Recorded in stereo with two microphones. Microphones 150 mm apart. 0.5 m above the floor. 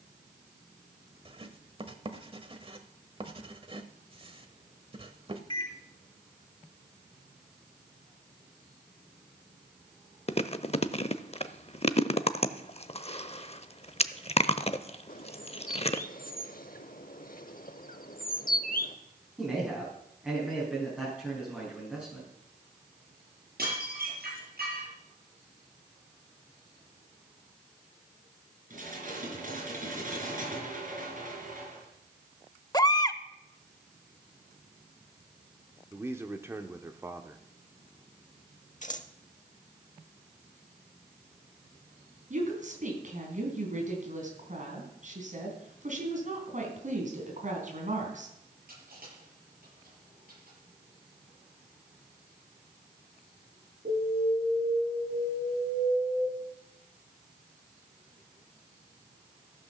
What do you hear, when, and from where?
1.2 s writing: 35° right (ahead or behind), 1.0 m
5.5 s a microwave: 30° left (ahead or behind), 3 m
10.3 s chewing: 40° left (ahead or behind), 0.5 m
15.1 s a bird: 65° left (ahead or behind), 0.8 m
19.4 s a man speaking: 10° right (ahead or behind), 5 m
23.6 s dishes clattering: 80° right, 6.5 m
28.7 s dishes clattering: 60° right (ahead or behind), 4.5 m
32.7 s a baby crying: 25° left (ahead or behind), 0.5 m
35.9 s a man speaking: 15° right (ahead or behind), 0.8 m
38.8 s scissors: 55° left (ahead or behind), 0.9 m
42.3 s a woman speaking: 55° right (ahead or behind), 4 m
48.7 s crushing: 65° right (ahead or behind), 9.5 m
53.9 s an alarm: 60° right (ahead or behind), 7.5 m